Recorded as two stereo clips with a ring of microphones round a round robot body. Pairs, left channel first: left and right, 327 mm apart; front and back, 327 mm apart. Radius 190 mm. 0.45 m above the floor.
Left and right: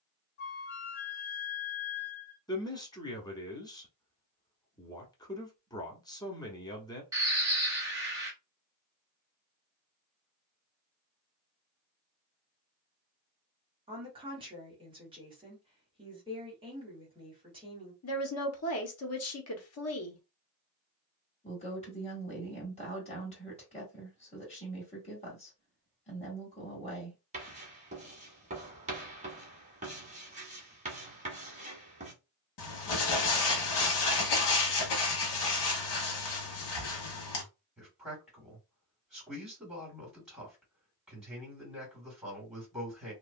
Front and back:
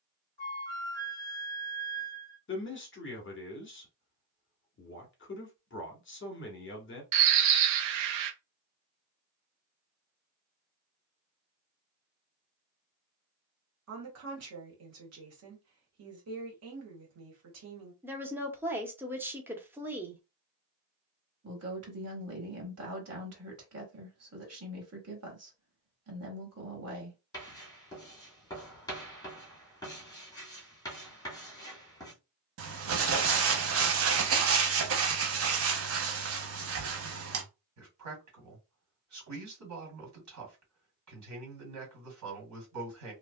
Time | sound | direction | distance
0.4 | a flute | 125° left | 1.3 m
2.5 | a man speaking | 20° left | 1.2 m
7.1 | a bird | 170° right | 0.5 m
13.9 | a woman speaking | 160° right | 1.3 m
18.0 | a woman speaking | 100° left | 0.9 m
21.4 | a woman speaking | 160° left | 1.6 m
27.3 | writing | 60° right | 1.3 m
32.6 | crumpling | 130° left | 0.7 m
37.8 | a man speaking | 175° right | 1.8 m